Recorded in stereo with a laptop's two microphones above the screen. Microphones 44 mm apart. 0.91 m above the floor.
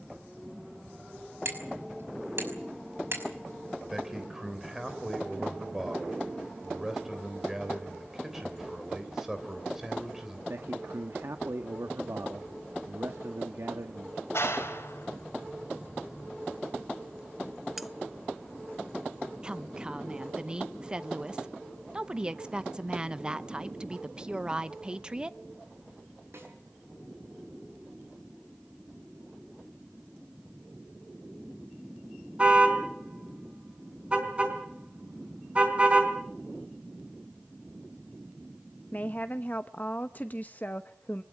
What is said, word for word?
Becky crooned happily over her bottle. The rest of them gathered in the kitchen for a late supper of sandwiches. Becky crooned happily over her bottle. The rest of them gathered in the Come, come, Anthony, said Louis. Nobody expects a man of that type to be the pure-eyed patriot. May heaven help all to do so who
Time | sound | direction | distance
1.4 | hammering | 65° right (ahead or behind) | 5 m
3.9 | a man speaking | 10° right (ahead or behind) | 3.5 m
10.5 | a man speaking | 75° right (ahead or behind) | 1.4 m
14.3 | a clap | 75° left (ahead or behind) | 4.5 m
17.8 | cutlery clinking | 5° right (ahead or behind) | 0.9 m
19.4 | a woman speaking | 20° right (ahead or behind) | 0.8 m
26.3 | a snare drum | 70° right (ahead or behind) | 5.5 m
32.4 | a car horn | 30° right (ahead or behind) | 3.5 m
38.9 | a woman speaking | 40° left (ahead or behind) | 0.9 m